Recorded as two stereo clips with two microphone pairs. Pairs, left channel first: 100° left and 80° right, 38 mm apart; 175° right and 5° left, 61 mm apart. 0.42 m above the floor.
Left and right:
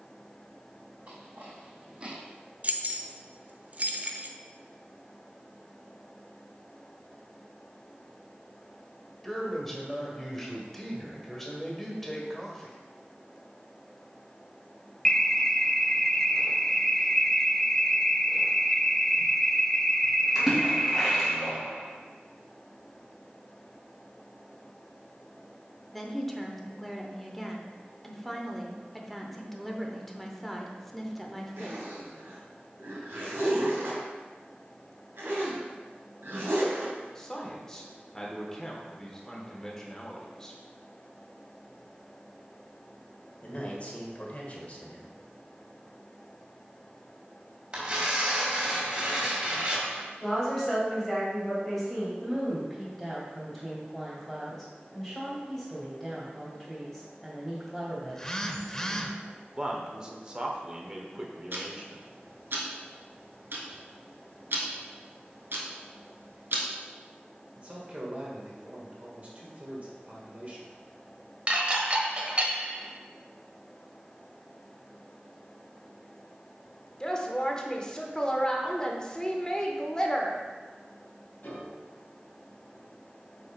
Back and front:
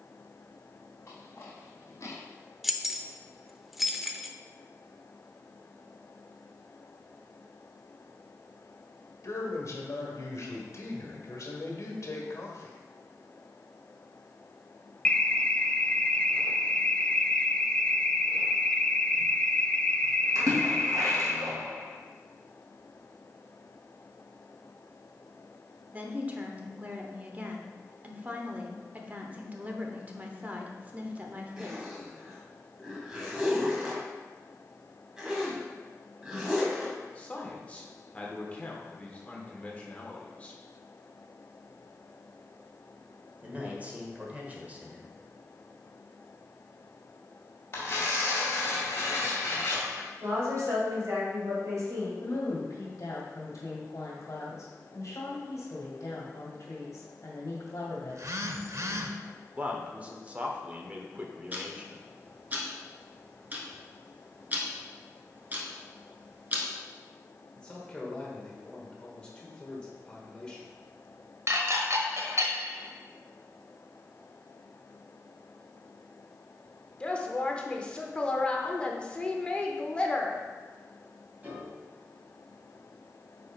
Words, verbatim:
Germans are not usually tea drinkers, and they do take coffee. Then he turned and glared at me again, and finally, advancing deliberately to my side, sniffed at my face. Science had to account for these unconventionalities. The knight seemed portentous to him. Laws are seldom exactly what they seem. The moon peeped out from between the flying clouds and shone peacefully down upon the trees and the neat flower beds. Blount whistled softly and made a quick rearrangement. In South Carolina, they formed almost two-thirds of the population. Just watch me circle around and see me glitter.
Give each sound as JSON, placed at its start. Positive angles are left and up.
{"t": 1.1, "sound": "footsteps", "azimuth_deg": -120, "distance_m": 2.0}
{"t": 2.6, "sound": "keys jangling", "azimuth_deg": -85, "distance_m": 0.5}
{"t": 9.2, "sound": "a man speaking", "azimuth_deg": 180, "distance_m": 1.3}
{"t": 15.1, "sound": "an alarm", "azimuth_deg": 150, "distance_m": 0.6}
{"t": 20.4, "sound": "a splash", "azimuth_deg": 5, "distance_m": 2.5}
{"t": 25.9, "sound": "a woman speaking", "azimuth_deg": 15, "distance_m": 0.8}
{"t": 31.6, "sound": "a zipper", "azimuth_deg": -70, "distance_m": 2.0}
{"t": 37.1, "sound": "a man speaking", "azimuth_deg": 160, "distance_m": 0.9}
{"t": 43.4, "sound": "a man speaking", "azimuth_deg": 60, "distance_m": 1.5}
{"t": 47.7, "sound": "tearing paper", "azimuth_deg": -135, "distance_m": 2.5}
{"t": 50.2, "sound": "a woman speaking", "azimuth_deg": 20, "distance_m": 2.5}
{"t": 52.2, "sound": "a woman speaking", "azimuth_deg": -165, "distance_m": 1.6}
{"t": 58.1, "sound": "a phone buzzing", "azimuth_deg": 25, "distance_m": 0.5}
{"t": 59.6, "sound": "a man speaking", "azimuth_deg": -40, "distance_m": 0.9}
{"t": 61.5, "sound": "ticking", "azimuth_deg": -60, "distance_m": 1.3}
{"t": 67.6, "sound": "a man speaking", "azimuth_deg": -110, "distance_m": 1.6}
{"t": 71.5, "sound": "dishes clattering", "azimuth_deg": -25, "distance_m": 1.0}
{"t": 77.0, "sound": "a woman speaking", "azimuth_deg": 140, "distance_m": 0.8}
{"t": 81.4, "sound": "a piano", "azimuth_deg": 60, "distance_m": 2.0}